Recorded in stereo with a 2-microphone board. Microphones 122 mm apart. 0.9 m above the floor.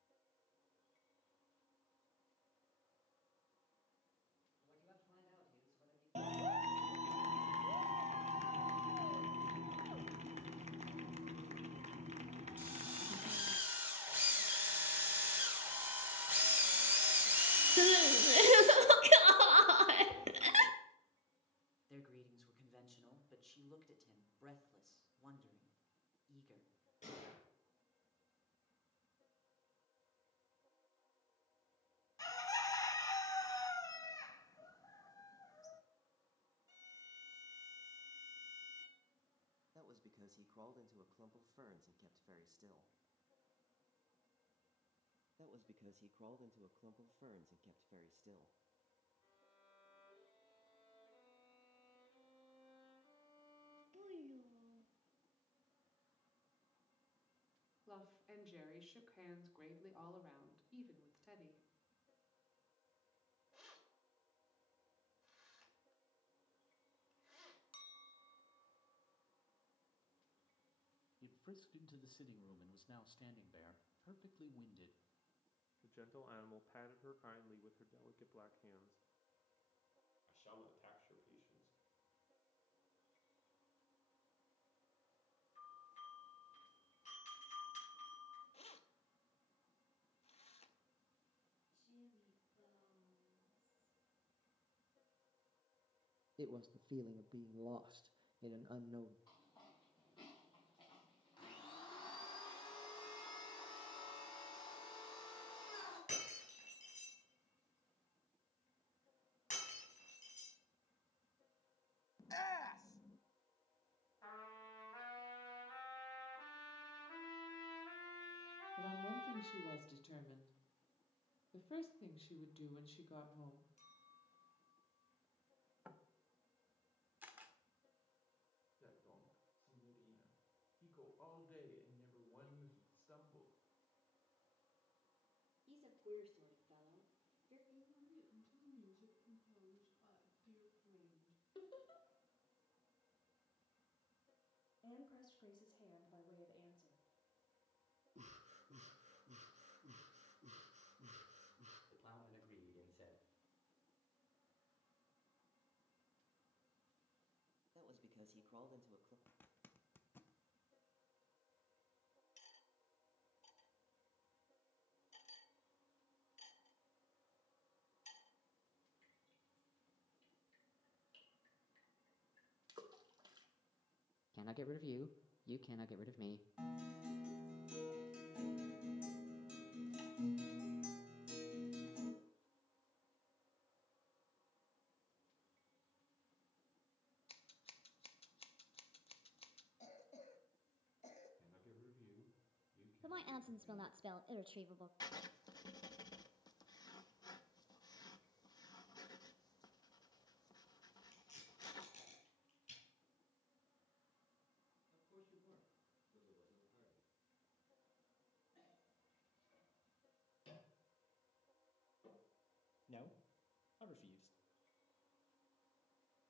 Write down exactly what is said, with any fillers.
What you have to find out is whether Oh, God! Their greetings were conventional, but she looked at him, breathless, wondering, eager. That was because he crawled into a clump of ferns and kept very still. That was because he crawled into a clump of ferns and kept very still. Fluff and Jerry shook hands gravely all around, even with Teddy. He had frisked into the sitting room and was now standing there, perfectly winded. The gentle animal patted her kindly with her delicate black hands. I shall not tax your patience. Jimmy Bones. It was the feeling of being lost in an unknown. Ass! But on one thing she was determined. The first thing she would do when she got home That donk, Signorina. He go all day and never one minute stumble. He's a queer sort of fellow. Very... written to music composed by a dear friend. Anne pressed Grace's hand by way of answer. The plowman agreed and said, That was because he crawled into a clump. Cannot get rid of you. You cannot get rid of me. Cannot get rid of you. You cannot. But my absence will not spell irretrievable. Of course you weren't, because there was no party. No, I refused.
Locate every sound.
4.6 s a man speaking: 30° left (ahead or behind), 5.5 m
6.2 s a clap: 70° right (ahead or behind), 0.9 m
12.6 s a drill: 15° right (ahead or behind), 2 m
17.8 s crying: 70° right (ahead or behind), 0.9 m
21.9 s a man speaking: centre (ahead or behind), 2.5 m
27.0 s a gunshot: 85° left, 7 m
32.2 s a bird: 30° left (ahead or behind), 0.8 m
36.7 s a violin: 30° right (ahead or behind), 1.8 m
39.8 s a man speaking: 30° right (ahead or behind), 1.1 m
45.4 s a man speaking: 70° right (ahead or behind), 0.6 m
49.2 s a violin: 40° left (ahead or behind), 8 m
53.9 s a child speaking: 75° right (ahead or behind), 0.9 m
57.9 s a woman speaking: centre (ahead or behind), 3 m
63.5 s keys jangling: 5° right (ahead or behind), 2.5 m
67.7 s a clink: 45° left (ahead or behind), 1.6 m
71.2 s a man speaking: 40° left (ahead or behind), 1.0 m
75.8 s a man speaking: 20° left (ahead or behind), 0.8 m
80.3 s a man speaking: 70° left (ahead or behind), 3.5 m
85.5 s a doorbell: 75° left (ahead or behind), 9.5 m
88.5 s keys jangling: 55° left (ahead or behind), 0.8 m
91.7 s a woman speaking: 75° left (ahead or behind), 8 m
96.4 s a man speaking: 40° right (ahead or behind), 0.7 m
99.3 s footsteps: 35° left (ahead or behind), 6.5 m; by 102.2 s 55° left (ahead or behind), 6.5 m
101.4 s a blender: 40° left (ahead or behind), 5.5 m
106.1 s breaking glass: 85° left, 5 m
112.2 s a shout: 30° left (ahead or behind), 0.7 m
114.2 s a trumpet: 30° left (ahead or behind), 4 m
118.8 s a woman speaking: 50° left (ahead or behind), 2 m
123.8 s a clink: 75° left (ahead or behind), 5 m
125.8 s knocking: 10° right (ahead or behind), 1.3 m
127.2 s a camera shutter: 15° right (ahead or behind), 1.4 m
128.8 s a woman speaking: 15° left (ahead or behind), 3 m
135.7 s a woman speaking: 60° right (ahead or behind), 2.5 m
137.7 s a woman speaking: 75° left (ahead or behind), 7 m
141.6 s laughter: 40° left (ahead or behind), 2.5 m
144.8 s a woman speaking: 40° left (ahead or behind), 2.5 m
148.2 s breathing: 75° right (ahead or behind), 2.5 m
151.9 s a man speaking: 55° left (ahead or behind), 3.5 m
157.8 s a man speaking: 55° right (ahead or behind), 1.4 m
159.3 s a zipper: 15° left (ahead or behind), 0.6 m
162.4 s cutlery clinking: 75° left (ahead or behind), 0.7 m
169.0 s dripping: 50° left (ahead or behind), 8 m
172.7 s a splash: 35° right (ahead or behind), 1.5 m
174.3 s a man speaking: 35° left (ahead or behind), 0.7 m
176.6 s a guitar: 10° right (ahead or behind), 3.5 m
187.3 s scissors: 50° left (ahead or behind), 0.9 m
189.8 s a cough: 70° left (ahead or behind), 1.8 m
191.4 s a man speaking: 15° left (ahead or behind), 2.5 m
193.0 s a woman speaking: 45° right (ahead or behind), 0.7 m
195.0 s writing: 30° left (ahead or behind), 0.6 m
201.1 s tape being pulled: 75° left (ahead or behind), 4.5 m
204.9 s a man speaking: 90° left, 7.5 m
208.6 s a clink: 45° left (ahead or behind), 7.5 m
212.9 s a man speaking: 60° left (ahead or behind), 1.3 m